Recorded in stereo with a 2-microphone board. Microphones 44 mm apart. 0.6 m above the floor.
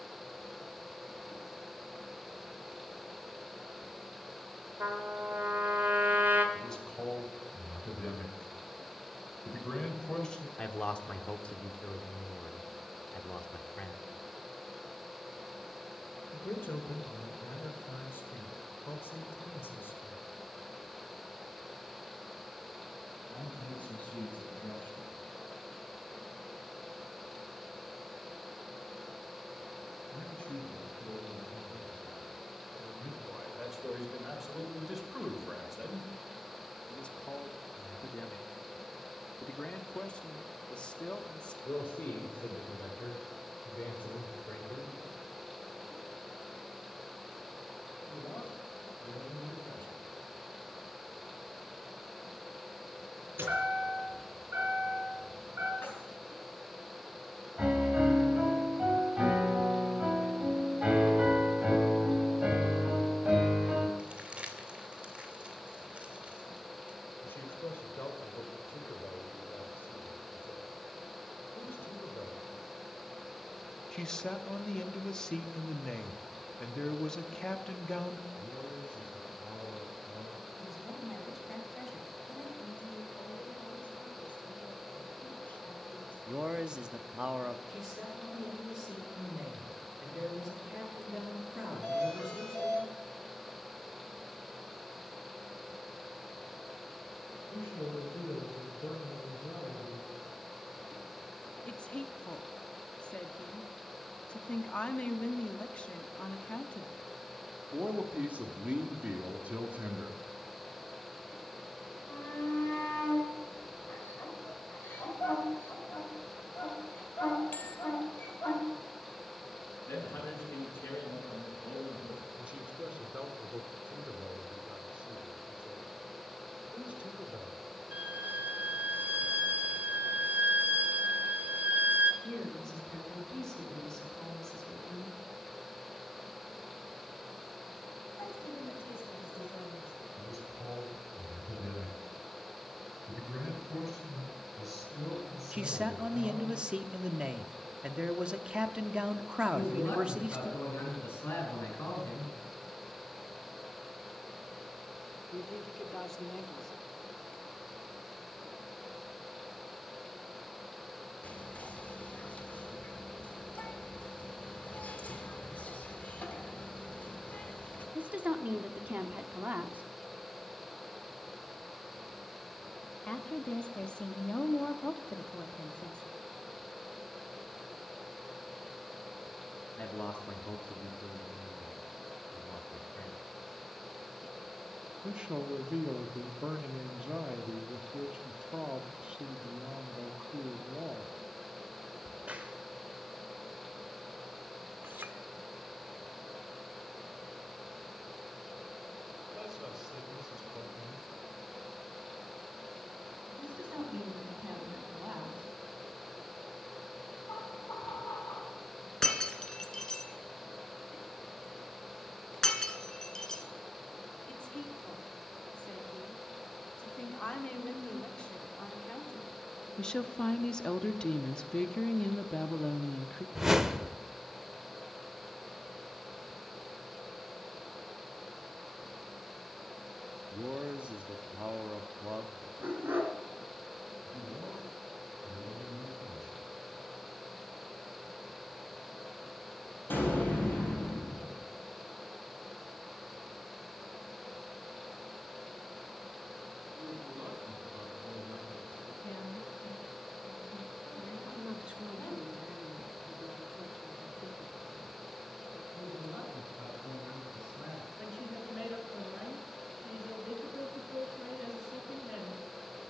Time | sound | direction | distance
4.8 | a trumpet | 55° right (ahead or behind) | 1.9 m
6.5 | a man speaking | 20° left (ahead or behind) | 2.5 m
10.6 | a man speaking | 25° left (ahead or behind) | 1.1 m
16.3 | a man speaking | 65° left (ahead or behind) | 1.9 m
23.3 | a man speaking | 35° left (ahead or behind) | 5 m
30.1 | a man speaking | 25° left (ahead or behind) | 5 m
33.2 | a man speaking | 5° right (ahead or behind) | 2.5 m
36.9 | a man speaking | 25° left (ahead or behind) | 0.8 m
41.6 | a man speaking | 50° left (ahead or behind) | 2.5 m
48.0 | a man speaking | 60° left (ahead or behind) | 4 m
53.4 | a chime | 60° right (ahead or behind) | 6.5 m
55.8 | keys jangling | 55° left (ahead or behind) | 5 m
57.6 | a piano | 25° right (ahead or behind) | 2.5 m
64.0 | crumpling | 30° right (ahead or behind) | 2.5 m
67.2 | a man speaking | 70° left (ahead or behind) | 2.0 m
73.9 | a man speaking | 15° left (ahead or behind) | 0.7 m
78.3 | a man speaking | 25° right (ahead or behind) | 4.5 m
80.6 | a woman speaking | centre (ahead or behind) | 3.5 m
82.6 | a woman speaking | 50° left (ahead or behind) | 1.8 m
86.3 | a man speaking | 20° right (ahead or behind) | 0.6 m
87.7 | a man speaking | 15° right (ahead or behind) | 7.5 m
91.8 | a doorbell | centre (ahead or behind) | 7 m
97.5 | a man speaking | 80° left | 6 m
101.7 | a woman speaking | 25° left (ahead or behind) | 0.8 m
107.7 | a man speaking | 35° right (ahead or behind) | 1.2 m
112.1 | a shout | 70° left (ahead or behind) | 3 m
117.5 | a bell | 55° left (ahead or behind) | 0.6 m
119.9 | a man speaking | 75° left (ahead or behind) | 5.5 m
122.4 | a man speaking | 30° right (ahead or behind) | 1.7 m
127.9 | a violin | 50° right (ahead or behind) | 1.5 m
132.2 | a woman speaking | 10° left (ahead or behind) | 6.5 m
138.2 | a woman speaking | 75° left (ahead or behind) | 3.5 m
140.2 | a man speaking | 5° right (ahead or behind) | 8.5 m
145.5 | a man speaking | 25° right (ahead or behind) | 0.8 m
149.5 | a man speaking | 70° left (ahead or behind) | 6 m
155.3 | a man speaking | 10° left (ahead or behind) | 0.9 m
161.2 | whispering | 40° left (ahead or behind) | 1.8 m
167.9 | a woman speaking | 40° right (ahead or behind) | 0.9 m
173.1 | a woman speaking | 25° left (ahead or behind) | 0.9 m
179.8 | a man speaking | 30° left (ahead or behind) | 1.2 m
185.0 | a man speaking | 25° right (ahead or behind) | 0.9 m
192.0 | a crack | 35° right (ahead or behind) | 1.4 m
194.8 | a clink | 60° right (ahead or behind) | 1.1 m
199.3 | a man speaking | 10° right (ahead or behind) | 2.5 m
203.4 | a woman speaking | 30° right (ahead or behind) | 4 m
207.3 | laughter | 80° left | 5 m
209.0 | breaking glass | 15° left (ahead or behind) | 1.6 m
214.3 | a woman speaking | 25° left (ahead or behind) | 1.6 m
219.8 | a woman speaking | 20° left (ahead or behind) | 0.6 m
223.3 | a whoosh | 10° right (ahead or behind) | 0.6 m
230.3 | a man speaking | 30° right (ahead or behind) | 0.6 m
232.6 | a dog barking | 55° right (ahead or behind) | 2.5 m
234.0 | a man speaking | 10° left (ahead or behind) | 7 m
239.9 | an explosion | 55° left (ahead or behind) | 4.5 m
246.7 | a man speaking | 50° right (ahead or behind) | 5.5 m
249.0 | a woman speaking | 55° left (ahead or behind) | 5 m
251.2 | a woman speaking | 25° right (ahead or behind) | 1.0 m
255.7 | a man speaking | 20° right (ahead or behind) | 7.5 m
258.0 | a woman speaking | centre (ahead or behind) | 7.5 m